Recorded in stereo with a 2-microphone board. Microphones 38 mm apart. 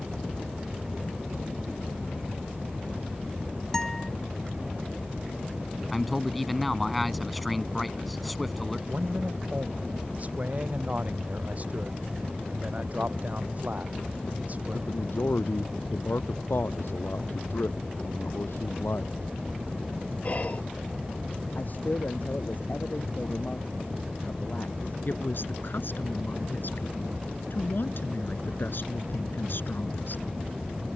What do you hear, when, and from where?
3.7 s a guitar: 10° left (ahead or behind)
5.9 s a man speaking: centre (ahead or behind)
8.9 s a man speaking: 45° right (ahead or behind)
14.7 s a man speaking: 75° left (ahead or behind)
20.2 s whispering: 40° left (ahead or behind)
21.6 s a man speaking: 50° left (ahead or behind)
25.1 s a woman speaking: 65° left (ahead or behind)